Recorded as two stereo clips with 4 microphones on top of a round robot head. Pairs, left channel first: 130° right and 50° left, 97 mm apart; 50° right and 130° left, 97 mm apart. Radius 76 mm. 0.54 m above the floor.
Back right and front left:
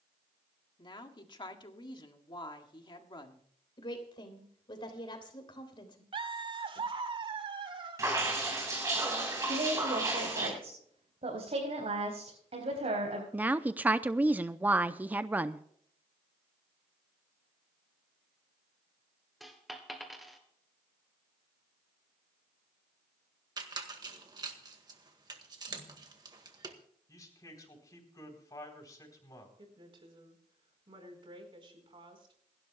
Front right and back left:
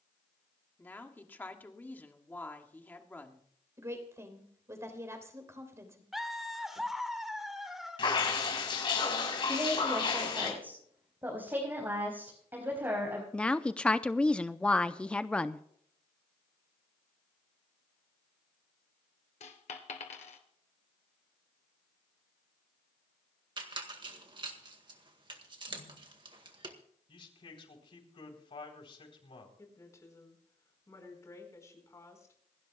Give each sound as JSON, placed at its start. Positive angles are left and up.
{"t": 0.8, "sound": "a woman speaking", "azimuth_deg": -115, "distance_m": 1.9}
{"t": 3.8, "sound": "a woman speaking", "azimuth_deg": -170, "distance_m": 3.5}
{"t": 6.1, "sound": "laughter", "azimuth_deg": 45, "distance_m": 2.5}
{"t": 8.0, "sound": "dripping", "azimuth_deg": -10, "distance_m": 7.5}
{"t": 9.5, "sound": "a woman speaking", "azimuth_deg": 60, "distance_m": 5.0}
{"t": 13.3, "sound": "a woman speaking", "azimuth_deg": 10, "distance_m": 0.6}
{"t": 19.4, "sound": "a dropped coin", "azimuth_deg": -40, "distance_m": 1.7}
{"t": 23.6, "sound": "a squeak", "azimuth_deg": 95, "distance_m": 1.9}
{"t": 27.1, "sound": "a man speaking", "azimuth_deg": -75, "distance_m": 4.0}
{"t": 29.6, "sound": "a woman speaking", "azimuth_deg": 10, "distance_m": 5.0}